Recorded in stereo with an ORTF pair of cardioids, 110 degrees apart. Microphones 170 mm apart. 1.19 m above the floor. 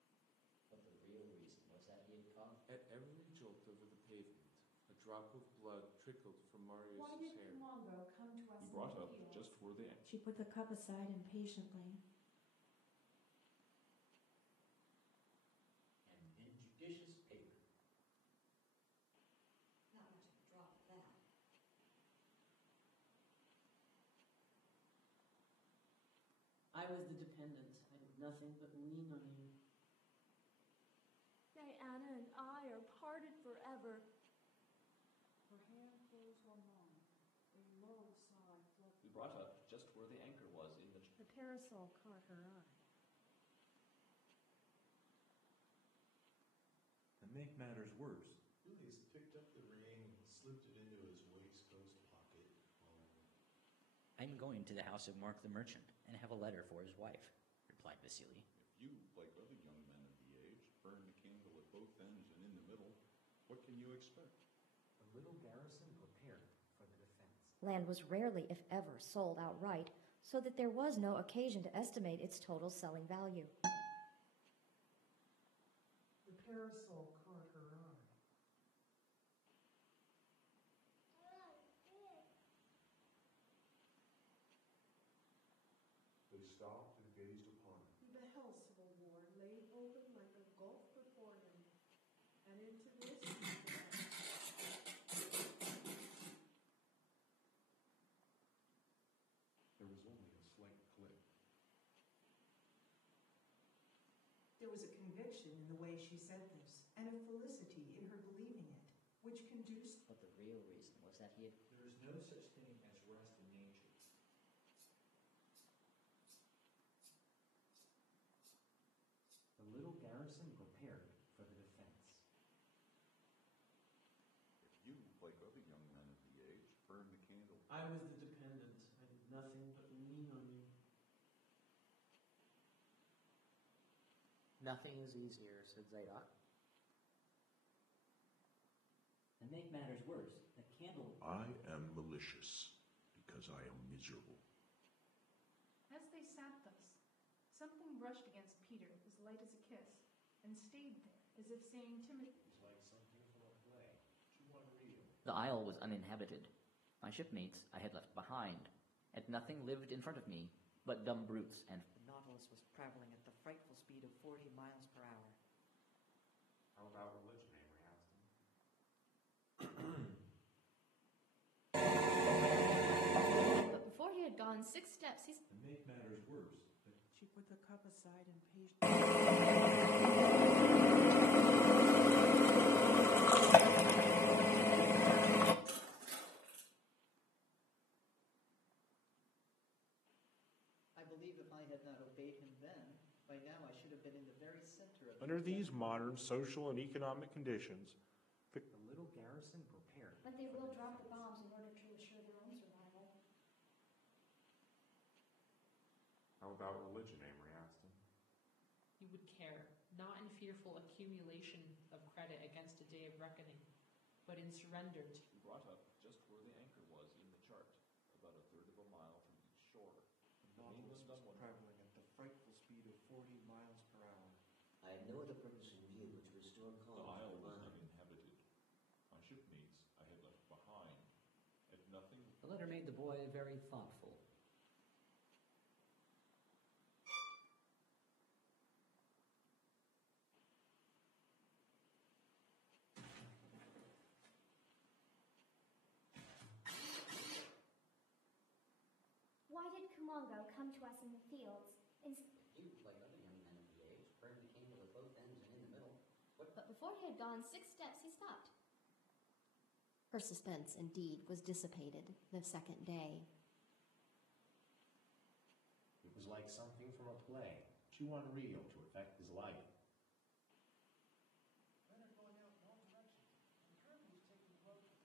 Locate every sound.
0.7 s a man speaking: 50° right, 5 m
2.7 s a man speaking: 25° right, 1.3 m
6.9 s a woman speaking: 65° right, 4 m
8.6 s a man speaking: 35° right, 1.3 m
10.1 s a woman speaking: 45° left, 1.1 m
16.1 s a man speaking: 65° right, 4.5 m
19.9 s a woman speaking: 50° right, 5 m
26.7 s a woman speaking: 30° right, 2.0 m
31.6 s a woman speaking: straight ahead, 1.2 m
35.5 s a woman speaking: 45° left, 2 m
39.0 s a man speaking: 45° left, 1.8 m
41.2 s a woman speaking: 5° left, 0.6 m
47.2 s a man speaking: 15° right, 1.2 m
48.6 s a man speaking: 35° right, 4 m
54.2 s a man speaking: 60° right, 0.6 m
58.6 s a man speaking: 45° right, 1.2 m
65.0 s a man speaking: 20° right, 3 m
67.6 s a woman speaking: 45° right, 0.5 m
73.6 s a guitar: 25° right, 0.7 m
76.2 s a woman speaking: 20° right, 3.5 m
81.1 s a child speaking: 5° left, 2.5 m
86.3 s a man speaking: 60° right, 5 m
88.0 s a woman speaking: 40° right, 3 m
93.0 s tearing paper: 35° right, 4 m
99.8 s a man speaking: 65° left, 2.0 m
104.6 s a woman speaking: 65° left, 2.5 m
110.1 s a man speaking: 50° left, 1.2 m
111.7 s a man speaking: 45° right, 4.5 m
114.0 s a dropped coin: 45° right, 4 m
119.6 s a man speaking: 20° right, 1.8 m
124.6 s a man speaking: 20° left, 1.4 m
127.7 s a woman speaking: 60° right, 4 m
134.6 s a man speaking: 20° right, 0.9 m
139.4 s a man speaking: 20° left, 2 m
141.2 s a man speaking: 5° right, 0.8 m
145.9 s a woman speaking: 5° right, 3 m
152.3 s a man speaking: 50° right, 4 m
155.2 s a man speaking: 10° right, 0.7 m
161.9 s a man speaking: 60° left, 0.9 m
166.8 s a man speaking: 20° left, 3 m
169.6 s throat clearing: 35° right, 1.1 m
171.7 s a drill: 30° right, 1.8 m
173.7 s a woman speaking: 55° right, 0.9 m
175.5 s a man speaking: 65° right, 4 m
177.1 s a woman speaking: 65° left, 0.9 m
178.8 s a drill: 15° left, 0.6 m
185.7 s crushing: 55° right, 5 m
191.0 s a man speaking: 40° left, 1.8 m
195.2 s a man speaking: 5° left, 0.6 m
198.7 s a man speaking: 10° right, 1.9 m
200.2 s a woman speaking: 65° left, 2.5 m
206.4 s a man speaking: 15° left, 1.7 m
209.0 s a woman speaking: 45° left, 1.6 m
215.3 s a man speaking: 30° right, 1.5 m
220.4 s a man speaking: 45° right, 1.4 m
224.8 s a man speaking: 30° right, 3.5 m
226.9 s a man speaking: 35° right, 1.9 m
232.4 s a man speaking: 65° right, 1.1 m
237.1 s a violin: 40° right, 2.5 m
243.0 s a splash: 70° right, 1.6 m
246.7 s a drill: 40° right, 5 m
249.5 s a woman speaking: 10° right, 2.5 m
252.4 s a man speaking: 30° right, 4 m
256.6 s a woman speaking: 30° left, 1.1 m
260.1 s a woman speaking: 35° left, 0.6 m
266.0 s a man speaking: 30° right, 2.0 m
271.9 s a man speaking: 55° right, 5.5 m